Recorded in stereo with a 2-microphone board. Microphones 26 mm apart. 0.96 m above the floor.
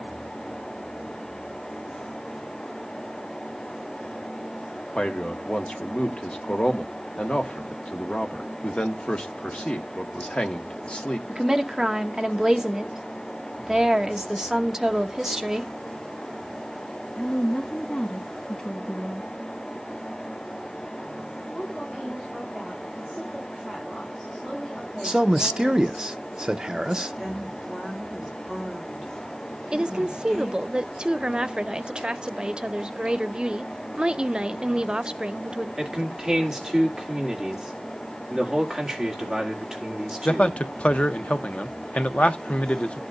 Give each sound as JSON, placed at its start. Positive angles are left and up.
{"t": 5.0, "sound": "a man speaking", "side_deg": 45, "distance_m": 1.5}
{"t": 11.3, "sound": "a woman speaking", "side_deg": -15, "distance_m": 1.1}
{"t": 17.1, "sound": "a woman speaking", "side_deg": 30, "distance_m": 1.5}
{"t": 21.4, "sound": "a woman speaking", "side_deg": 10, "distance_m": 9.5}
{"t": 25.0, "sound": "a man speaking", "side_deg": -30, "distance_m": 0.7}
{"t": 27.2, "sound": "a woman speaking", "side_deg": 0, "distance_m": 5.5}
{"t": 29.7, "sound": "a woman speaking", "side_deg": -35, "distance_m": 0.5}
{"t": 35.8, "sound": "a man speaking", "side_deg": -15, "distance_m": 2.0}
{"t": 40.2, "sound": "a man speaking", "side_deg": 55, "distance_m": 0.7}